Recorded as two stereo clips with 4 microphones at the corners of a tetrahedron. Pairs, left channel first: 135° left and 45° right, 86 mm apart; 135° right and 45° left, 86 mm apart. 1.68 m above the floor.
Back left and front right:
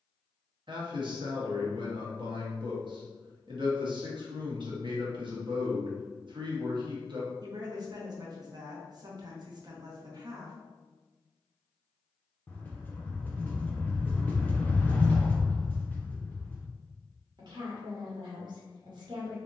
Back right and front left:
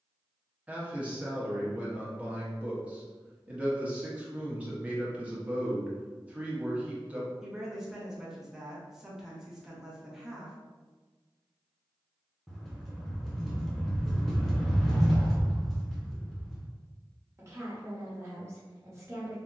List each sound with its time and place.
0.7 s a man speaking: 30° right, 0.9 m
7.4 s a woman speaking: 40° right, 0.8 m
12.5 s a rattle: 150° left, 0.7 m
17.4 s a woman speaking: 15° right, 1.1 m